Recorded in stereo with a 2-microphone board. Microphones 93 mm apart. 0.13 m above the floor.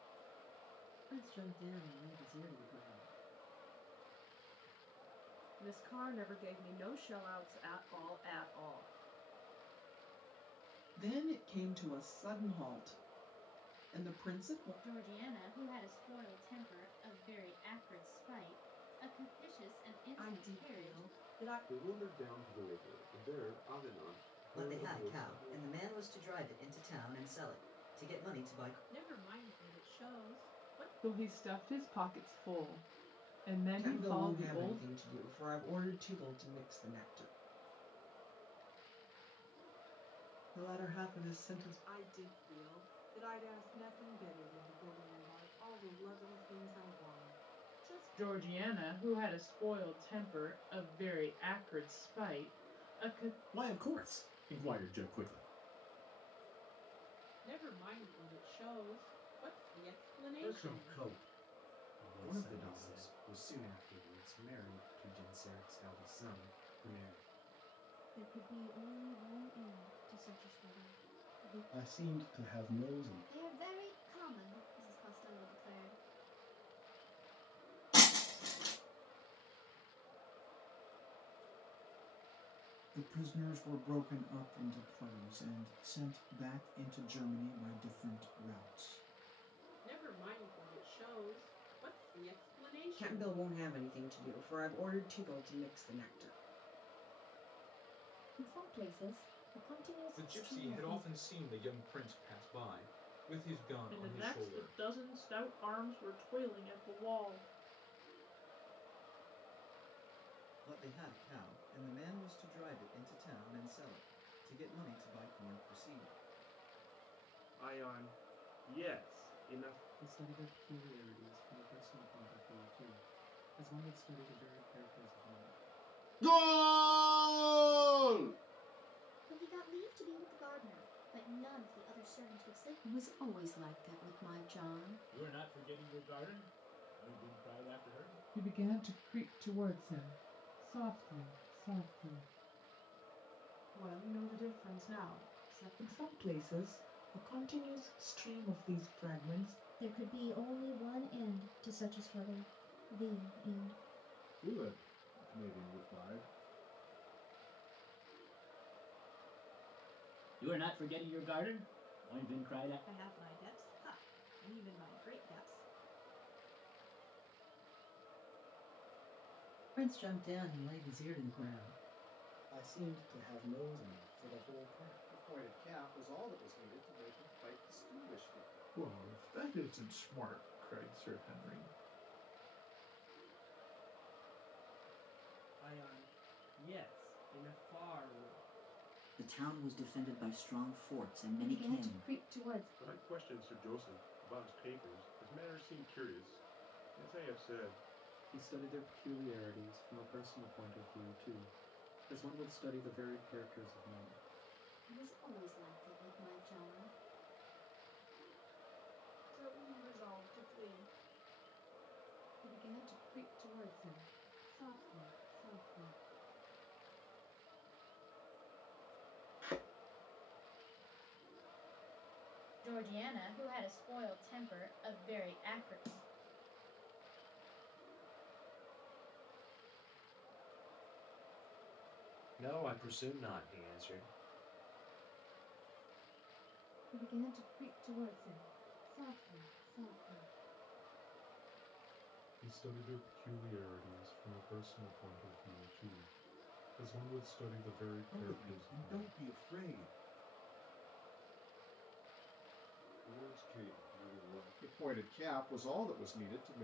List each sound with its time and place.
1.1 s a woman speaking: 20° left (ahead or behind), 1.7 m
5.6 s a woman speaking: 10° right (ahead or behind), 1.1 m
11.0 s a woman speaking: centre (ahead or behind), 1.6 m
14.8 s a woman speaking: 10° left (ahead or behind), 2.5 m
20.2 s a woman speaking: 15° left (ahead or behind), 2 m
21.7 s a man speaking: 5° left (ahead or behind), 1.9 m
24.6 s a man speaking: centre (ahead or behind), 2 m
28.9 s a woman speaking: centre (ahead or behind), 1.7 m
31.0 s a woman speaking: 20° right (ahead or behind), 1.2 m
33.8 s a woman speaking: 45° right (ahead or behind), 1.7 m
40.5 s a woman speaking: 25° left (ahead or behind), 1.2 m
41.9 s a woman speaking: 5° right (ahead or behind), 1.1 m
48.2 s a woman speaking: 10° right (ahead or behind), 1.8 m
53.5 s a man speaking: 30° right (ahead or behind), 1.2 m
57.4 s a woman speaking: 15° right (ahead or behind), 1.7 m
60.4 s a man speaking: 20° left (ahead or behind), 1.2 m
62.2 s a man speaking: 30° right (ahead or behind), 1.5 m
68.2 s a woman speaking: 5° left (ahead or behind), 2.5 m
71.7 s a man speaking: 10° left (ahead or behind), 2.5 m
73.3 s a woman speaking: 30° right (ahead or behind), 1.3 m
77.9 s breaking glass: 45° left (ahead or behind), 1.5 m
82.9 s a man speaking: 25° right (ahead or behind), 1.8 m
89.8 s a woman speaking: 5° left (ahead or behind), 2 m
93.0 s a woman speaking: centre (ahead or behind), 1.3 m
98.4 s a woman speaking: 25° left (ahead or behind), 1.2 m
100.2 s a man speaking: centre (ahead or behind), 2 m
103.9 s a woman speaking: 15° right (ahead or behind), 1.4 m
110.7 s a man speaking: 5° right (ahead or behind), 1.4 m
117.6 s a man speaking: 10° left (ahead or behind), 1.1 m
120.0 s a man speaking: 35° right (ahead or behind), 1.7 m
126.2 s a shout: 10° right (ahead or behind), 1.3 m
129.3 s a woman speaking: 30° left (ahead or behind), 1.9 m
132.8 s a woman speaking: centre (ahead or behind), 1.2 m
135.1 s a man speaking: 25° left (ahead or behind), 1.1 m
138.3 s a woman speaking: 15° left (ahead or behind), 1.6 m
143.8 s a woman speaking: 15° left (ahead or behind), 1.5 m
145.8 s a woman speaking: 10° right (ahead or behind), 1.2 m
149.8 s a woman speaking: 35° left (ahead or behind), 1.3 m
154.4 s a man speaking: 35° left (ahead or behind), 1.7 m
160.4 s a man speaking: 20° right (ahead or behind), 1.1 m
162.9 s a woman speaking: 30° left (ahead or behind), 1.4 m
169.8 s a woman speaking: 20° left (ahead or behind), 2 m
172.5 s a man speaking: 40° right (ahead or behind), 1.4 m
175.1 s a man speaking: 10° left (ahead or behind), 1.9 m
178.8 s a man speaking: 10° right (ahead or behind), 2.0 m
185.6 s a man speaking: 25° left (ahead or behind), 2.5 m
189.2 s a man speaking: 20° right (ahead or behind), 1.3 m
191.4 s a woman speaking: 20° right (ahead or behind), 1.4 m
192.8 s a man speaking: 15° left (ahead or behind), 1.1 m
198.3 s a man speaking: 20° right (ahead or behind), 1.5 m
204.9 s a woman speaking: 20° left (ahead or behind), 1.9 m
209.3 s a woman speaking: 30° right (ahead or behind), 1.6 m
212.4 s a woman speaking: 15° left (ahead or behind), 1.4 m
219.4 s a thud: 25° right (ahead or behind), 0.6 m
222.6 s a woman speaking: 10° right (ahead or behind), 1.9 m
225.8 s a snare drum: 40° left (ahead or behind), 1.1 m
232.4 s a man speaking: centre (ahead or behind), 2.0 m
236.9 s a woman speaking: 35° right (ahead or behind), 1.4 m
242.4 s a man speaking: centre (ahead or behind), 2.5 m
248.1 s a man speaking: 25° left (ahead or behind), 1.2 m
253.1 s a man speaking: 10° right (ahead or behind), 2 m
254.6 s a man speaking: 25° left (ahead or behind), 2.0 m